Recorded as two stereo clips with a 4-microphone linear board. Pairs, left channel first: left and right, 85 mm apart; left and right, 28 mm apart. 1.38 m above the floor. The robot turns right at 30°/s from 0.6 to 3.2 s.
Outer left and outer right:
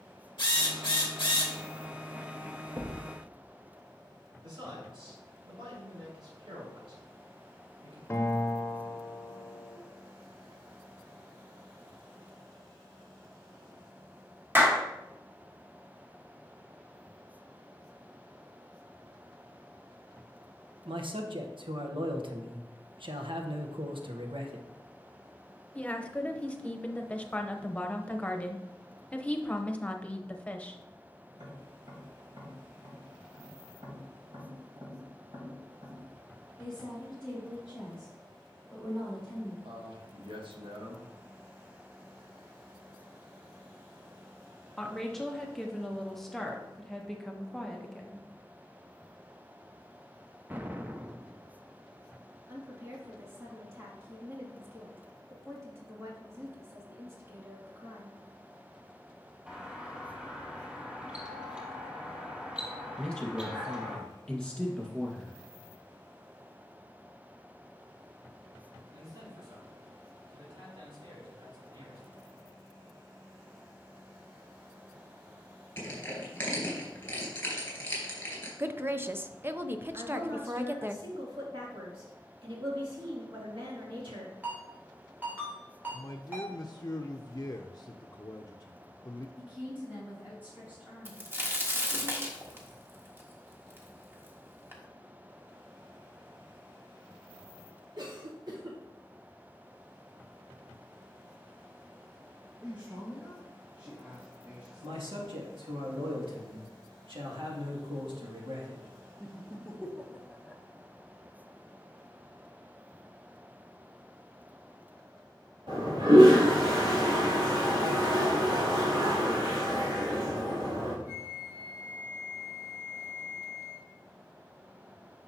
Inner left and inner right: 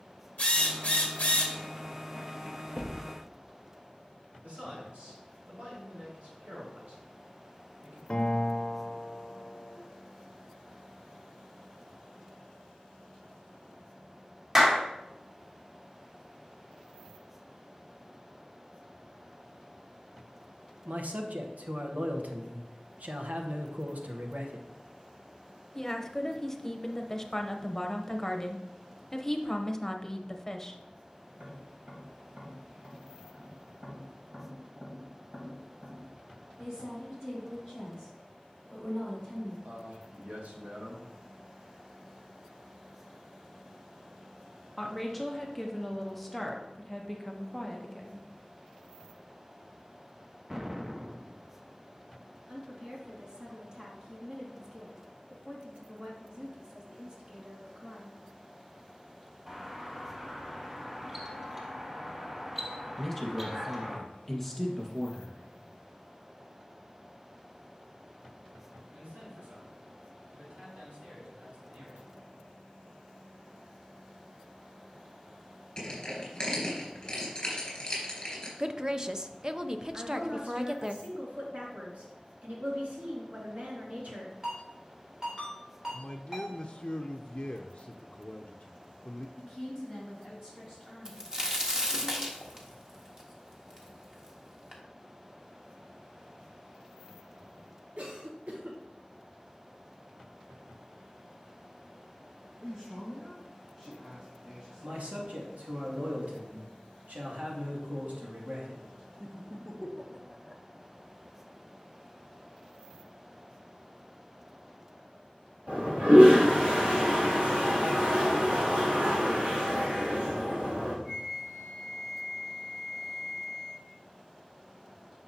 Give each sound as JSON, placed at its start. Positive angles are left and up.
{"t": 0.4, "sound": "a drill", "side_deg": 65, "distance_m": 1.5}
{"t": 2.8, "sound": "a thud", "side_deg": -45, "distance_m": 0.8}
{"t": 4.4, "sound": "a man speaking", "side_deg": -80, "distance_m": 4.0}
{"t": 8.1, "sound": "a guitar", "side_deg": 25, "distance_m": 1.1}
{"t": 14.6, "sound": "a clap", "side_deg": -25, "distance_m": 1.4}
{"t": 20.9, "sound": "a man speaking", "side_deg": -80, "distance_m": 1.0}
{"t": 25.8, "sound": "a woman speaking", "side_deg": 15, "distance_m": 0.9}
{"t": 31.3, "sound": "tapping", "side_deg": -65, "distance_m": 2.5}
{"t": 36.6, "sound": "a woman speaking", "side_deg": -20, "distance_m": 4.5}
{"t": 39.6, "sound": "a man speaking", "side_deg": -80, "distance_m": 1.5}
{"t": 44.8, "sound": "a woman speaking", "side_deg": 5, "distance_m": 1.0}
{"t": 50.5, "sound": "an explosion", "side_deg": -20, "distance_m": 0.7}
{"t": 52.5, "sound": "a woman speaking", "side_deg": -35, "distance_m": 2.5}
{"t": 59.5, "sound": "a doorbell", "side_deg": -15, "distance_m": 4.0}
{"t": 63.0, "sound": "a woman speaking", "side_deg": 0, "distance_m": 1.6}
{"t": 68.9, "sound": "a man speaking", "side_deg": -80, "distance_m": 3.0}
{"t": 75.8, "sound": "crushing", "side_deg": 25, "distance_m": 3.5}
{"t": 78.6, "sound": "a woman speaking", "side_deg": -25, "distance_m": 0.6}
{"t": 79.9, "sound": "a woman speaking", "side_deg": -75, "distance_m": 3.0}
{"t": 84.4, "sound": "a ringtone", "side_deg": -25, "distance_m": 3.5}
{"t": 85.9, "sound": "a man speaking", "side_deg": 40, "distance_m": 0.5}
{"t": 89.4, "sound": "a woman speaking", "side_deg": -20, "distance_m": 3.0}
{"t": 91.0, "sound": "a crack", "side_deg": -25, "distance_m": 1.3}
{"t": 98.0, "sound": "a cough", "side_deg": -55, "distance_m": 0.9}
{"t": 102.6, "sound": "a man speaking", "side_deg": -20, "distance_m": 1.8}
{"t": 104.8, "sound": "a man speaking", "side_deg": -80, "distance_m": 2.5}
{"t": 109.2, "sound": "laughter", "side_deg": 5, "distance_m": 1.0}
{"t": 115.7, "sound": "a toilet flushing", "side_deg": -90, "distance_m": 3.0}
{"t": 121.0, "sound": "a flute", "side_deg": -35, "distance_m": 3.0}